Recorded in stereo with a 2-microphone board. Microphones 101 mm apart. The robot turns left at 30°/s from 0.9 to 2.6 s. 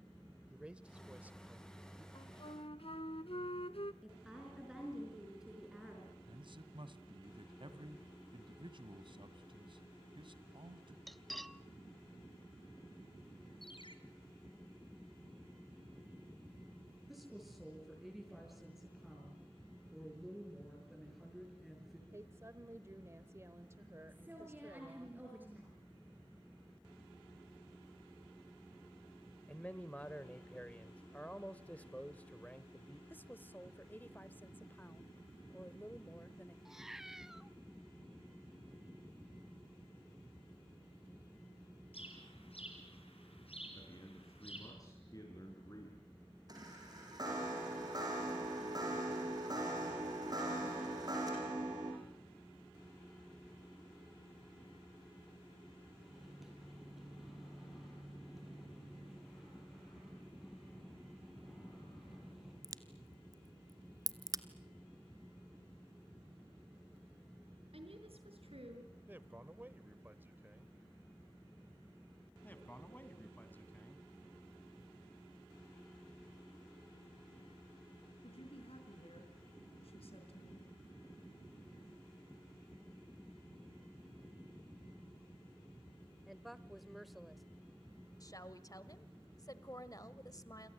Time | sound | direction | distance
0.5 | a man speaking | 10° right (ahead or behind) | 0.9 m
2.1 | a flute | 60° left (ahead or behind) | 0.7 m
4.0 | a woman speaking | 5° right (ahead or behind) | 5.5 m
6.3 | a man speaking | 55° right (ahead or behind) | 2 m
11.1 | cutlery clinking | centre (ahead or behind) | 0.6 m
13.6 | a ringtone | 60° left (ahead or behind) | 2.5 m
17.1 | a woman speaking | centre (ahead or behind) | 6.5 m
22.1 | a woman speaking | 30° right (ahead or behind) | 1.0 m
24.1 | a woman speaking | 20° right (ahead or behind) | 5.5 m
29.5 | a man speaking | 15° left (ahead or behind) | 1.0 m
33.1 | a woman speaking | 20° left (ahead or behind) | 0.8 m
36.6 | a cat meowing | 5° right (ahead or behind) | 0.7 m
41.9 | a bird | 70° left (ahead or behind) | 6 m
43.7 | a man speaking | 35° left (ahead or behind) | 4.5 m
46.5 | a chime | 40° right (ahead or behind) | 7.5 m
56.0 | a microwave | 5° right (ahead or behind) | 6 m
62.6 | a crack | 35° right (ahead or behind) | 1.3 m
67.7 | a woman speaking | 75° right (ahead or behind) | 5.5 m
69.1 | a man speaking | 20° right (ahead or behind) | 1.1 m
72.4 | a man speaking | 20° left (ahead or behind) | 2.5 m
78.2 | a man speaking | 75° left (ahead or behind) | 5 m
86.3 | a woman speaking | centre (ahead or behind) | 1.1 m
88.2 | a woman speaking | 35° left (ahead or behind) | 1.4 m